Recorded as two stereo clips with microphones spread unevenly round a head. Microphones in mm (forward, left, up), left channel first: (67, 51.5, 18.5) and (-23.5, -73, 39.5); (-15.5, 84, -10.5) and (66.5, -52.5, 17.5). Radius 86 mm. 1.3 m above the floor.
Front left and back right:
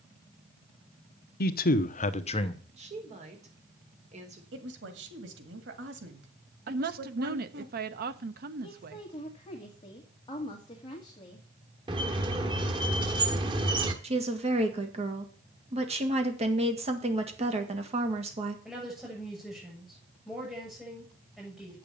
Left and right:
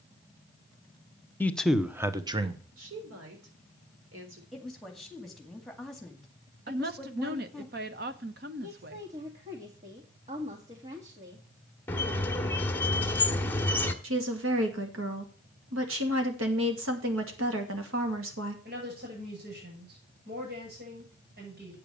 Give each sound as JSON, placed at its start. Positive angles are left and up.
{"t": 1.4, "sound": "a man speaking", "azimuth_deg": 45, "distance_m": 1.0}
{"t": 2.8, "sound": "a woman speaking", "azimuth_deg": -80, "distance_m": 3.5}
{"t": 4.5, "sound": "a woman speaking", "azimuth_deg": -150, "distance_m": 1.9}
{"t": 6.7, "sound": "a woman speaking", "azimuth_deg": -100, "distance_m": 0.9}
{"t": 8.6, "sound": "a woman speaking", "azimuth_deg": -10, "distance_m": 2.0}
{"t": 11.9, "sound": "a squeak", "azimuth_deg": -155, "distance_m": 1.0}
{"t": 14.0, "sound": "a woman speaking", "azimuth_deg": -75, "distance_m": 2.5}
{"t": 18.6, "sound": "a woman speaking", "azimuth_deg": -35, "distance_m": 7.5}